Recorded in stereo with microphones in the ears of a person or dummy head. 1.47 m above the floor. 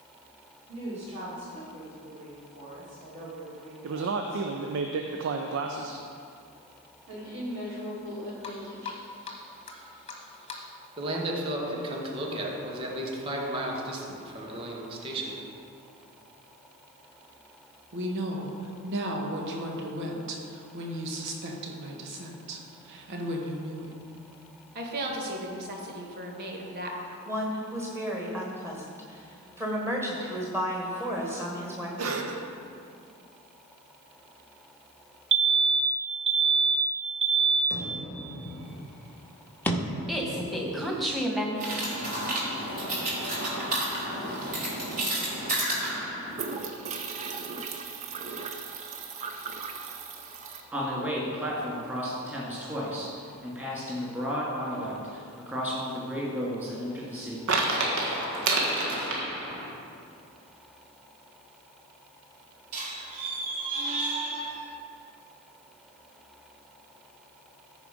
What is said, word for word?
News travels quickly to the Green Forest and over the green. It was an odd feeling that made Dick decline the glasses. An immeasurable advantage. The land that Philip had come to look at was at least five miles distant from Millennium Station. We know now what you underwent when you suspected my descent, and when you knew. I failed to see the necessity for a maid of that. One was very unpleasant, from a merchant who was buying a forest on his way. It's the countryman. On their way, the platform crossed the Thames twice and passed in the broad island across one of the great roads that entered the city.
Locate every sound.
0.7 s a woman speaking: 35° right (ahead or behind), 2.5 m
3.8 s a man speaking: 70° right (ahead or behind), 0.6 m
7.1 s a woman speaking: 60° right (ahead or behind), 3.5 m
8.4 s dripping: 35° left (ahead or behind), 1.0 m
11.0 s a man speaking: 30° right (ahead or behind), 2 m
17.9 s a woman speaking: 60° right (ahead or behind), 1.3 m
24.8 s a woman speaking: 50° right (ahead or behind), 1.9 m
27.2 s a woman speaking: 15° right (ahead or behind), 1.7 m
32.0 s a cough: 80° right, 1.3 m
35.3 s a fire alarm: 30° right (ahead or behind), 1.6 m
37.7 s a thud: 10° left (ahead or behind), 1.4 m
40.1 s a woman speaking: centre (ahead or behind), 1.4 m
41.5 s cutlery clinking: 45° right (ahead or behind), 3.5 m
46.3 s a toilet flushing: 40° right (ahead or behind), 0.6 m
50.7 s a man speaking: 10° right (ahead or behind), 2.5 m
57.5 s crumpling: 70° right (ahead or behind), 1.6 m
62.7 s a squeak: 40° right (ahead or behind), 1.8 m